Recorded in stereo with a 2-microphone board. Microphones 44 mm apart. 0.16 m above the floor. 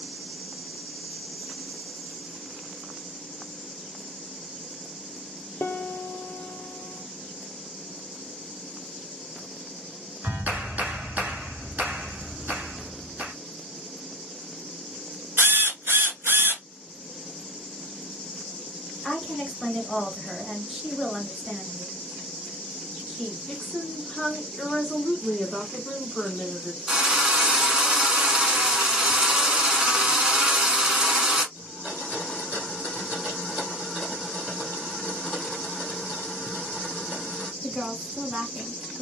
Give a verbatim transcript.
I can explain it all to her, and she will understand me. Vixen hung irresolutely about the room for a minute or two. The girls still laughing.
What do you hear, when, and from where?
5.6 s a piano: 70° left (ahead or behind), 0.6 m
10.2 s a clap: 40° right (ahead or behind), 1.2 m
15.4 s a drill: 60° right (ahead or behind), 0.7 m
19.0 s a woman speaking: 5° right (ahead or behind), 1.9 m
23.5 s a woman speaking: 5° left (ahead or behind), 1.1 m
26.9 s a drill: 20° right (ahead or behind), 1.1 m
31.6 s a blender: 35° right (ahead or behind), 2.5 m
37.6 s a woman speaking: 30° right (ahead or behind), 1.1 m